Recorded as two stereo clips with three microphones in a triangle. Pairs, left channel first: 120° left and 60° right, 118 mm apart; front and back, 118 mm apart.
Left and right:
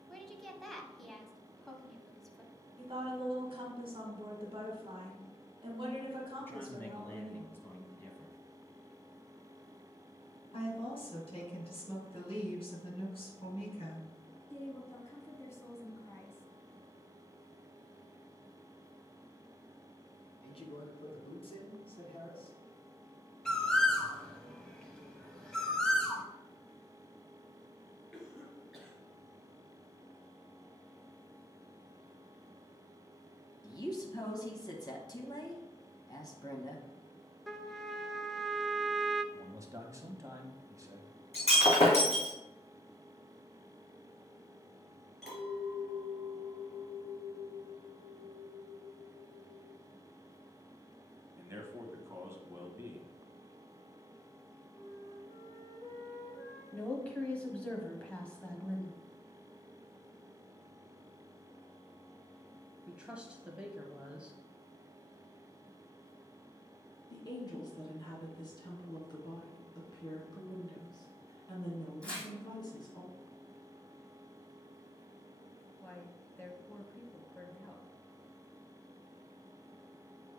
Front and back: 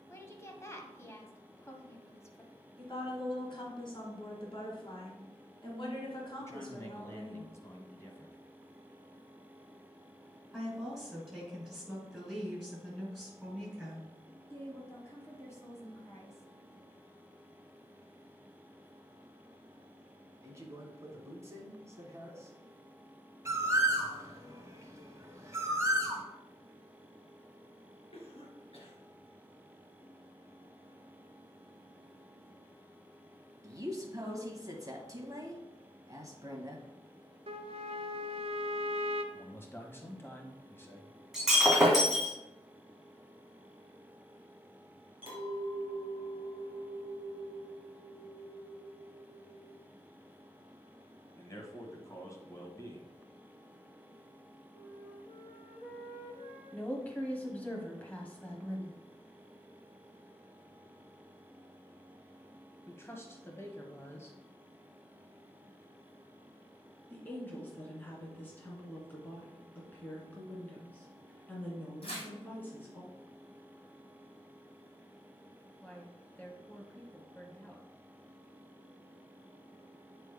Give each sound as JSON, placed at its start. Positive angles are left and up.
{"t": 0.1, "sound": "a woman speaking", "azimuth_deg": 35, "distance_m": 1.1}
{"t": 2.8, "sound": "a woman speaking", "azimuth_deg": -35, "distance_m": 1.5}
{"t": 6.4, "sound": "a man speaking", "azimuth_deg": 55, "distance_m": 1.6}
{"t": 10.5, "sound": "a woman speaking", "azimuth_deg": 85, "distance_m": 3.0}
{"t": 14.5, "sound": "a woman speaking", "azimuth_deg": 60, "distance_m": 1.5}
{"t": 20.4, "sound": "a man speaking", "azimuth_deg": 120, "distance_m": 1.7}
{"t": 23.4, "sound": "a bird", "azimuth_deg": -160, "distance_m": 1.0}
{"t": 28.1, "sound": "a cough", "azimuth_deg": 30, "distance_m": 3.5}
{"t": 33.6, "sound": "a woman speaking", "azimuth_deg": 140, "distance_m": 1.3}
{"t": 37.5, "sound": "a trumpet", "azimuth_deg": -150, "distance_m": 0.6}
{"t": 39.3, "sound": "a man speaking", "azimuth_deg": -45, "distance_m": 1.1}
{"t": 41.3, "sound": "breaking glass", "azimuth_deg": 90, "distance_m": 2.5}
{"t": 45.2, "sound": "a clink", "azimuth_deg": 35, "distance_m": 3.0}
{"t": 51.4, "sound": "a man speaking", "azimuth_deg": -20, "distance_m": 1.2}
{"t": 54.7, "sound": "a flute", "azimuth_deg": 60, "distance_m": 3.5}
{"t": 56.7, "sound": "a woman speaking", "azimuth_deg": 55, "distance_m": 1.1}
{"t": 62.9, "sound": "a woman speaking", "azimuth_deg": 5, "distance_m": 1.0}
{"t": 67.1, "sound": "a woman speaking", "azimuth_deg": 70, "distance_m": 2.0}
{"t": 72.0, "sound": "tearing paper", "azimuth_deg": 40, "distance_m": 2.5}
{"t": 75.8, "sound": "a woman speaking", "azimuth_deg": 65, "distance_m": 1.3}